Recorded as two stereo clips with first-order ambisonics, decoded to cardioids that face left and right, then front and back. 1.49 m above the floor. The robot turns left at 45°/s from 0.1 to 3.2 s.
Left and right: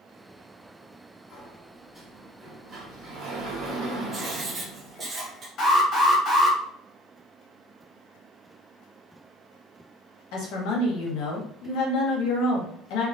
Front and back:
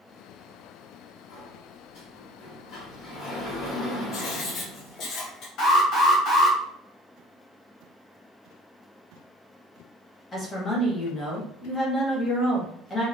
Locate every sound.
1.3 s a sliding door: 30° left, 1.3 m; by 5.1 s 55° right, 1.3 m
4.1 s writing: 30° right, 0.7 m
5.6 s an alarm: 40° left, 1.5 m
10.3 s a woman speaking: 70° left, 1.2 m